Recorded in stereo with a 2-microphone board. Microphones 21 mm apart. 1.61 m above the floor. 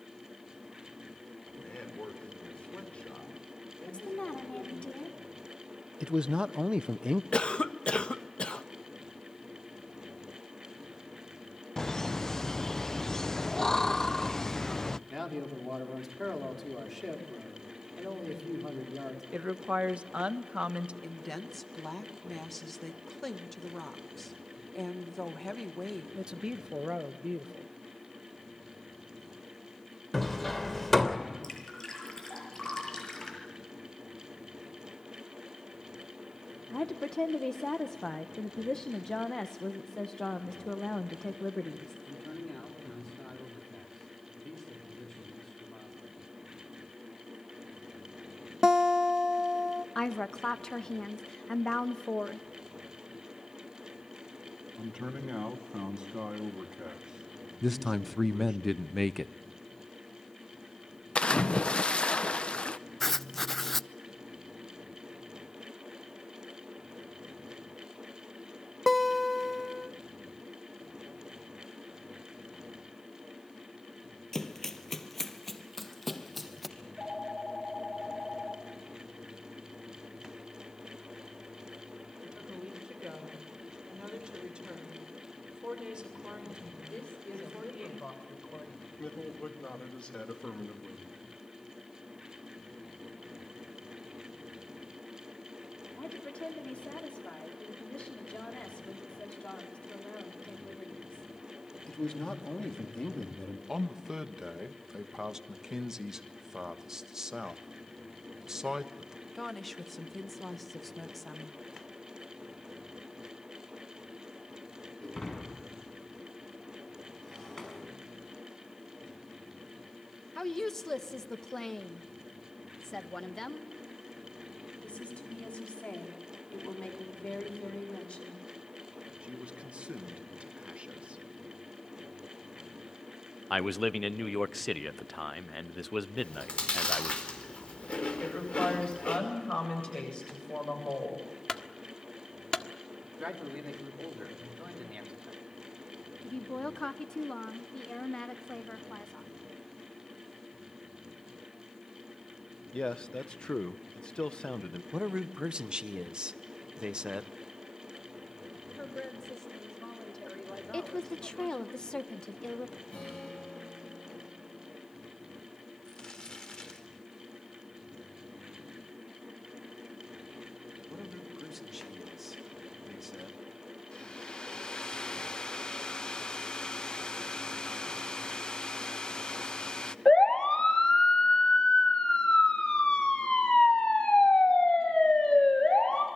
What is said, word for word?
What's the matter, Nanny dear? It was not only from England. Now the open water runs parallel to our ship and only a few hundred yards. It requires uncommon in dense black masses that cling to the rocks. And though heavy weight, it's a beautiful road, beautiful. I had to pretend to be satisfied, for the position of John S. wasn't so strong as to allow him to take liberties. I'm turning out and sky overcast. These are positions for Ivra clapped her hands and bound forward. I'm turning out, found sky overcast. This time three men didn't make it. Little Wood nodded his head affirmatively. I had to pretend to be satisfied, for the position of John S. wasn't such strong as to allow him to take liberties. It was not only from England that... On the third day, they passed Mackenzie's farthest south. Side garnish with some thin slices of smoked salmon. How useless is the plane, said one of them. This is to be as you say. It will make me very, very wretched. She was consumed into ashes. I was living in New York City at the time, and this was midnight, and I was... It requires uncommon taste to form a whole. Gradually they grew older and joined in the exercise. If you boil coffee too long, the aromatic flavor flies off. Yes, that's true. It still sounded... What a rude person she is, they said. Her bread system is voluntary like ours. It was the trail of the serpent of ill repute. What a rude person she is, they said.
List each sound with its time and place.
1.5 s a man speaking: 80° left, 5 m
3.9 s a woman speaking: 65° left (ahead or behind), 3.5 m
6.0 s a man speaking: 50° right (ahead or behind), 0.7 m
7.3 s a cough: 65° left (ahead or behind), 1.4 m
11.8 s laughter: 30° left (ahead or behind), 0.5 m
15.1 s a man speaking: 10° right (ahead or behind), 4.5 m
19.3 s a woman speaking: 75° right (ahead or behind), 1.3 m
21.0 s a woman speaking: 5° left (ahead or behind), 2 m
26.1 s a man speaking: 40° right (ahead or behind), 1.3 m
30.1 s hammering: 15° left (ahead or behind), 3 m
31.4 s dripping: 35° left (ahead or behind), 7 m
36.7 s a woman speaking: 30° left (ahead or behind), 1.3 m
42.0 s a man speaking: 35° left (ahead or behind), 4 m
48.6 s a guitar: 30° right (ahead or behind), 0.9 m
50.0 s a woman speaking: 40° left (ahead or behind), 1.5 m
54.8 s a man speaking: 50° right (ahead or behind), 2.0 m
57.6 s a man speaking: 5° right (ahead or behind), 0.6 m
61.1 s a splash: 70° left (ahead or behind), 0.9 m
63.0 s writing: 20° left (ahead or behind), 0.6 m
68.9 s a guitar: centre (ahead or behind), 1.1 m
74.3 s running footsteps: 25° left (ahead or behind), 1.8 m; by 76.7 s centre (ahead or behind), 3 m
76.8 s a phone ringing: 25° left (ahead or behind), 4 m
82.2 s a woman speaking: 45° right (ahead or behind), 6.5 m
86.9 s a man speaking: 75° left (ahead or behind), 5.5 m
89.0 s a man speaking: 70° left (ahead or behind), 3.5 m
95.9 s a woman speaking: 80° left, 5 m
101.9 s a man speaking: 40° left (ahead or behind), 2.5 m
103.7 s a man speaking: 25° right (ahead or behind), 1.6 m
109.3 s a woman speaking: centre (ahead or behind), 1.5 m
115.0 s breaking glass: 30° left (ahead or behind), 6 m
120.3 s a woman speaking: 20° left (ahead or behind), 1.7 m
124.8 s a woman speaking: 85° left, 5 m
129.2 s a man speaking: 85° right, 1.9 m
133.5 s a man speaking: centre (ahead or behind), 0.7 m
136.2 s chewing: 75° left (ahead or behind), 4.5 m
138.2 s a woman speaking: 55° left (ahead or behind), 8.5 m
141.5 s a clunk: 35° left (ahead or behind), 1.4 m
143.2 s a man speaking: 50° right (ahead or behind), 3.5 m
146.2 s a woman speaking: 40° left (ahead or behind), 0.9 m
152.7 s a man speaking: 55° left (ahead or behind), 0.7 m
154.9 s a man speaking: 55° right (ahead or behind), 0.9 m
158.8 s a woman speaking: 20° left (ahead or behind), 4 m
160.7 s a woman speaking: 45° left (ahead or behind), 1.2 m
162.9 s a guitar: 65° left (ahead or behind), 10 m
165.8 s crumpling: 40° left (ahead or behind), 3.5 m
170.9 s a man speaking: 15° right (ahead or behind), 2.5 m
173.9 s a hair dryer: 50° left (ahead or behind), 0.9 m
180.1 s a siren: 40° left (ahead or behind), 2.5 m; by 186.1 s 80° left, 4.5 m